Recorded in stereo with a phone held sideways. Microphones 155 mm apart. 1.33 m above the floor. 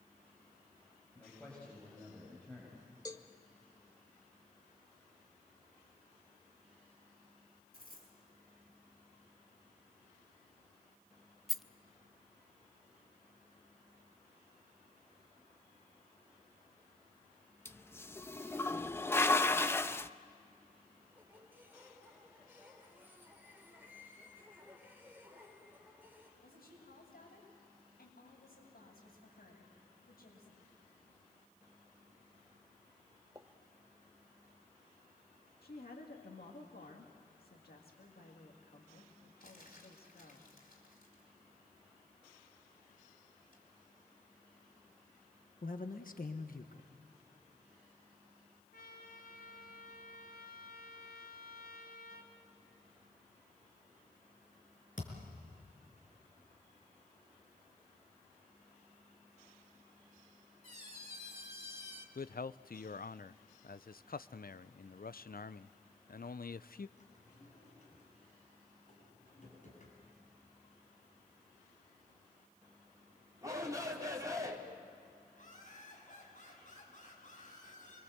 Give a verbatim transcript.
My question will never return. She had it at the model farm, said Jasper by way of comfort. Paula's face fell. We'll have a nice game of euchre. Good health to your honor, as is customary in the Russian army, and only a few...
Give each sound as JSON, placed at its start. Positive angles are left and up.
{"t": 1.1, "sound": "a man speaking", "side_deg": 5, "distance_m": 6.0}
{"t": 3.0, "sound": "a cowbell", "side_deg": 25, "distance_m": 1.1}
{"t": 7.7, "sound": "a dropped coin", "side_deg": 80, "distance_m": 6.5}
{"t": 11.5, "sound": "a rattle", "side_deg": 0, "distance_m": 0.7}
{"t": 17.6, "sound": "a toilet flushing", "side_deg": 15, "distance_m": 0.6}
{"t": 21.0, "sound": "a squeak", "side_deg": -15, "distance_m": 3.5}
{"t": 26.4, "sound": "a woman speaking", "side_deg": 85, "distance_m": 8.0}
{"t": 33.4, "sound": "a pop", "side_deg": -25, "distance_m": 1.2}
{"t": 35.6, "sound": "a woman speaking", "side_deg": 85, "distance_m": 2.5}
{"t": 39.4, "sound": "crumpling", "side_deg": 80, "distance_m": 5.0}
{"t": 45.6, "sound": "a man speaking", "side_deg": 65, "distance_m": 1.2}
{"t": 48.7, "sound": "a trumpet", "side_deg": 80, "distance_m": 5.5}
{"t": 55.0, "sound": "a thud", "side_deg": 60, "distance_m": 5.0}
{"t": 60.6, "sound": "a squeak", "side_deg": -50, "distance_m": 2.5}
{"t": 62.1, "sound": "a man speaking", "side_deg": 70, "distance_m": 0.5}
{"t": 67.0, "sound": "a drawer", "side_deg": 55, "distance_m": 7.0}
{"t": 73.4, "sound": "a shout", "side_deg": -20, "distance_m": 4.5}
{"t": 75.3, "sound": "laughter", "side_deg": 55, "distance_m": 8.5}